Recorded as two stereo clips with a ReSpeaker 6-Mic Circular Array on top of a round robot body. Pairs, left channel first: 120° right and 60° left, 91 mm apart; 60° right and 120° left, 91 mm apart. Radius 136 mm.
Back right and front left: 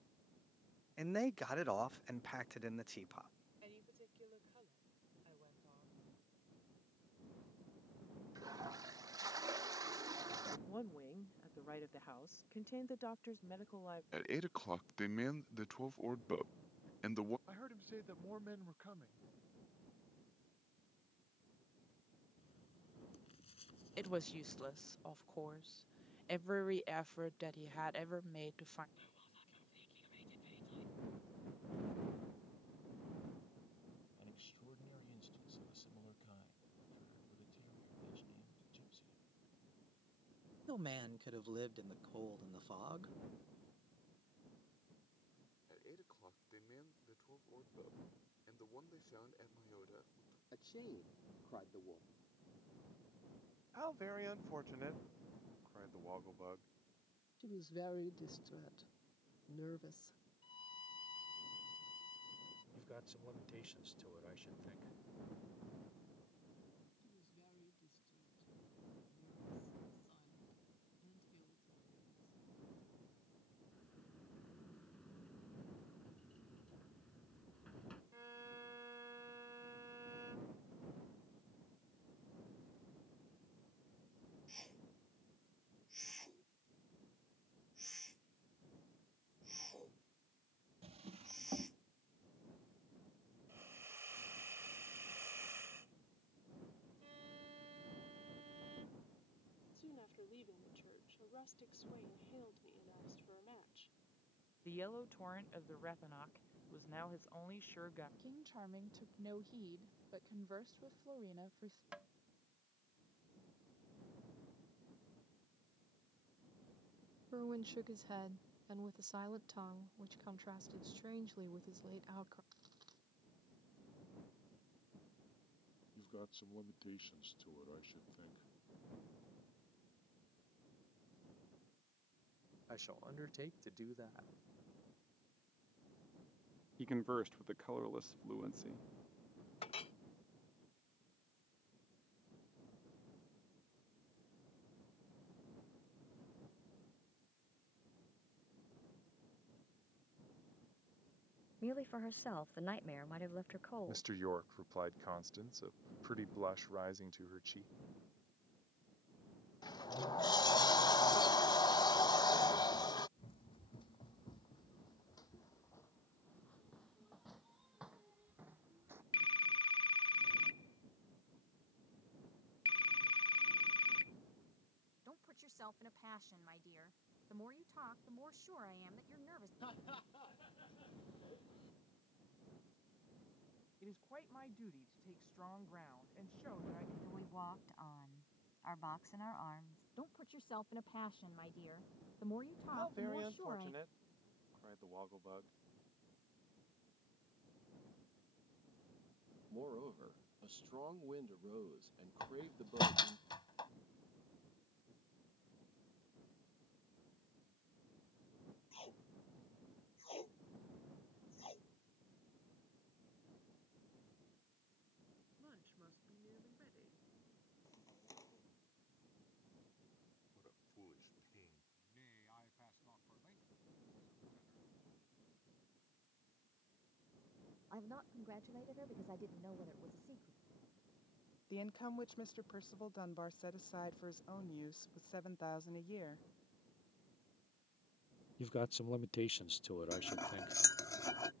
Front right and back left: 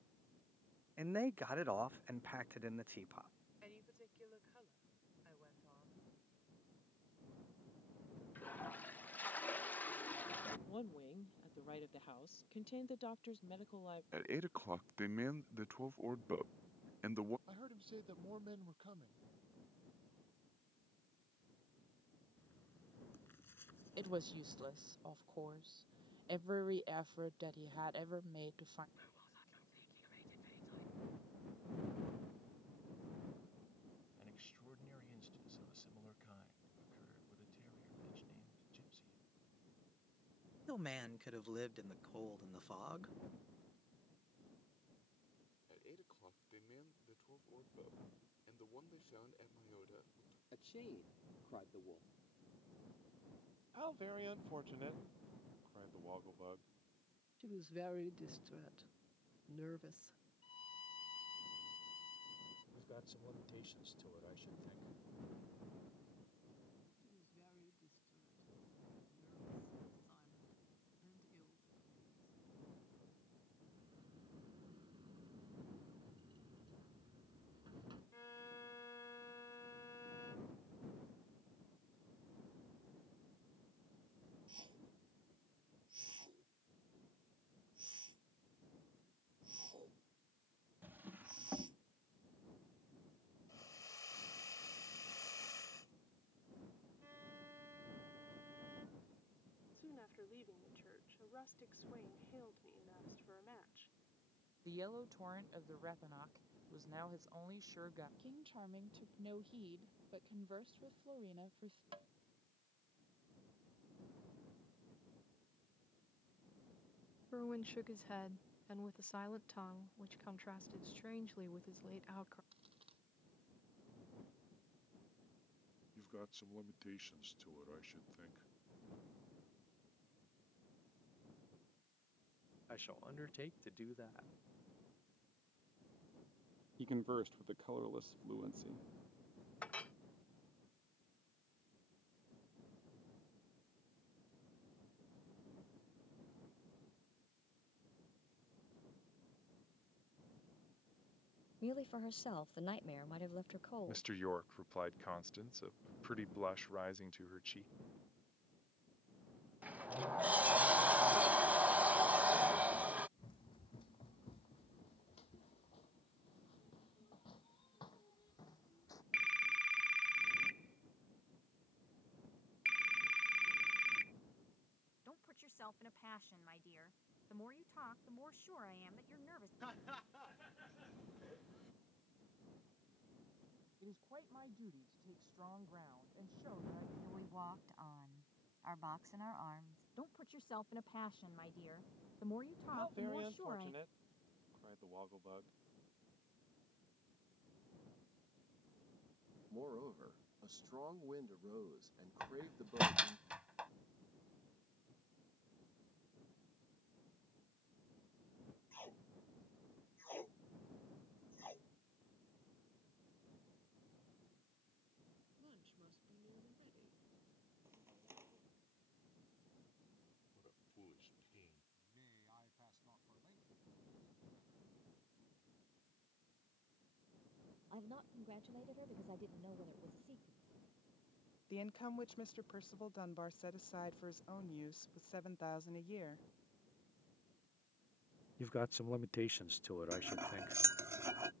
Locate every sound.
1.0 s a man speaking: 155° left
3.6 s a woman speaking: 40° left
8.3 s a toilet flushing: 10° left
10.7 s a woman speaking: 55° right
14.1 s a man speaking: 160° left
17.5 s a man speaking: 130° left
22.4 s writing: 125° right
24.0 s a woman speaking: 155° left
29.0 s whispering: 120° right
34.1 s a man speaking: 140° right
40.7 s a man speaking: 40° left
45.7 s a man speaking: 70° right
50.5 s a man speaking: 75° right
53.7 s a man speaking: 115° left
57.4 s a woman speaking: 160° right
60.4 s a violin: 85° right
62.7 s a man speaking: 20° right
67.0 s a woman speaking: 130° right
73.7 s a sliding door: 160° left
78.1 s a violin: straight ahead
84.5 s a whoosh: 155° left
90.8 s a drawer: 50° left
93.5 s a hiss: 5° right
97.0 s a violin: 55° left
99.8 s a woman speaking: 130° right
104.7 s a woman speaking: 170° left
108.2 s a woman speaking: 105° left
111.9 s tapping: 140° left
117.3 s a woman speaking: 15° left
122.5 s a crack: 105° left
126.0 s a man speaking: 150° right
132.7 s a man speaking: 10° left
136.8 s a man speaking: 140° left
139.6 s a clink: 135° right
151.6 s a woman speaking: 50° right
153.9 s a man speaking: 20° left
159.6 s a sliding door: 165° right
163.2 s running footsteps: 95° right; by 169.0 s 5° right
169.1 s a phone ringing: 155° right
175.1 s a woman speaking: 5° left
179.6 s laughter: 145° right
183.8 s a woman speaking: 160° left
187.0 s a woman speaking: straight behind
190.0 s a woman speaking: 90° right
192.7 s a man speaking: 100° left
199.5 s a man speaking: 75° left
202.2 s a door slam: 160° right
208.7 s tape being pulled: 130° right
215.4 s a woman speaking: 130° left
217.6 s a crack: 175° right
220.3 s a man speaking: 65° right
221.7 s a man speaking: 170° left
227.7 s a woman speaking: 120° left
231.5 s a woman speaking: 85° right
238.4 s a man speaking: 130° right
239.9 s cutlery clinking: 175° right